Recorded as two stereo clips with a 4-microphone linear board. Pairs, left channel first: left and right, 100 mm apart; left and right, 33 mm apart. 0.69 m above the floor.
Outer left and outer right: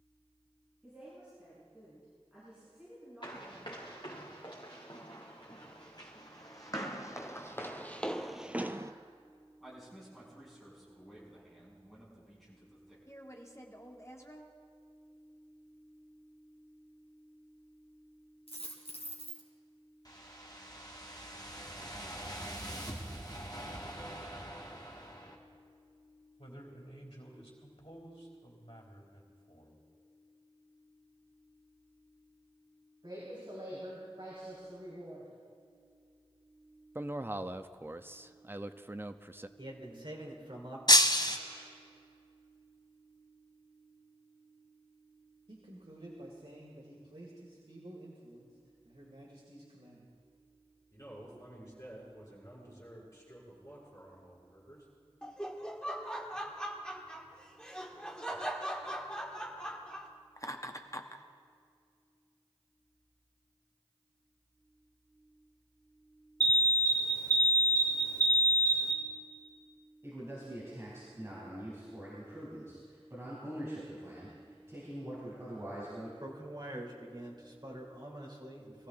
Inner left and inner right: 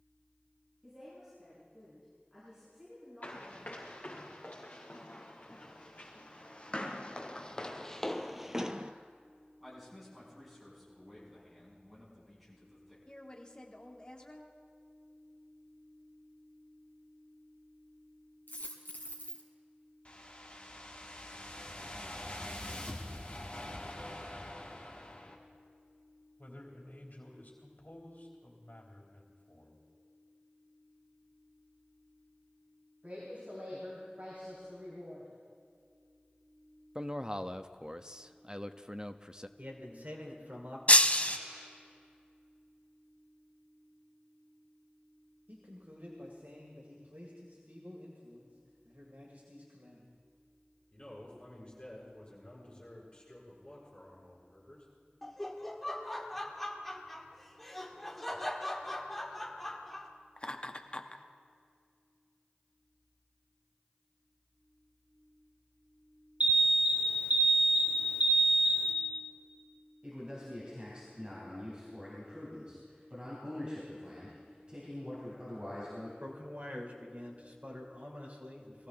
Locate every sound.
0.8 s a woman speaking: 10° right (ahead or behind), 7.5 m
3.2 s running footsteps: 50° left (ahead or behind), 4.5 m; by 8.9 s 30° right (ahead or behind), 0.8 m
9.6 s a man speaking: centre (ahead or behind), 7 m
13.1 s a woman speaking: 30° left (ahead or behind), 1.7 m
18.5 s a dropped coin: 70° left (ahead or behind), 3 m
20.1 s a whoosh: 40° left (ahead or behind), 1.9 m
26.4 s a man speaking: 70° left (ahead or behind), 3.5 m
33.0 s a woman speaking: 50° right (ahead or behind), 5 m
37.0 s a man speaking: 25° right (ahead or behind), 0.5 m
39.6 s a man speaking: 55° right (ahead or behind), 2.5 m
40.9 s breaking glass: 45° left (ahead or behind), 0.6 m
45.5 s a man speaking: 80° right, 2 m
50.9 s a man speaking: 30° left (ahead or behind), 7.5 m
55.2 s laughter: 10° left (ahead or behind), 1.9 m
60.4 s laughter: 30° left (ahead or behind), 0.9 m
66.4 s an alarm: 35° right (ahead or behind), 1.4 m
70.0 s a man speaking: 25° right (ahead or behind), 4 m
76.2 s a man speaking: 50° right (ahead or behind), 3 m